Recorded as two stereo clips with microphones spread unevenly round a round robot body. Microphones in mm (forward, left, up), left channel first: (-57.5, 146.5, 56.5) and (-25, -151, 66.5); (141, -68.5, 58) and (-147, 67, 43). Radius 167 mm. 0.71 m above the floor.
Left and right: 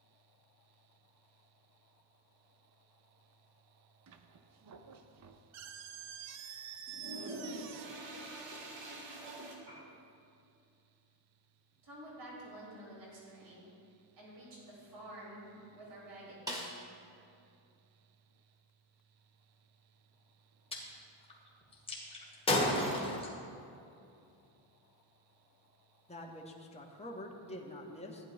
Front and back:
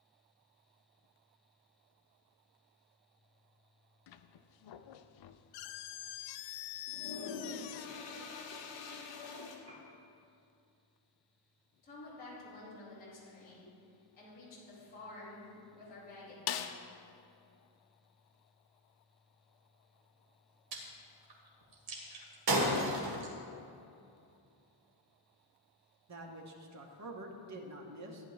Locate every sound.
4.1 s a squeak: 45° right, 0.6 m
6.9 s a toilet flushing: 55° right, 1.7 m
9.7 s a piano: 160° right, 4.5 m
11.8 s a woman speaking: 90° right, 4.5 m
16.5 s a snare drum: 5° right, 0.7 m
20.7 s chewing: 170° left, 2 m
22.5 s breaking glass: 170° left, 1.5 m
26.1 s a man speaking: 160° left, 1.3 m